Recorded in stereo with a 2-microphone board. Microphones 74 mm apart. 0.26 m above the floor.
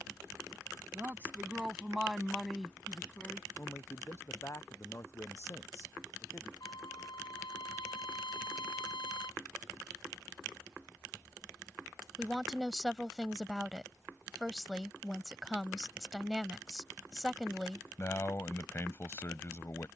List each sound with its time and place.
0.9 s a woman speaking: 30° right (ahead or behind); by 3.5 s 20° left (ahead or behind)
3.6 s a man speaking: 40° left (ahead or behind)
6.6 s a trumpet: 80° left
12.2 s a woman speaking: 5° right (ahead or behind)
18.0 s a man speaking: 35° left (ahead or behind)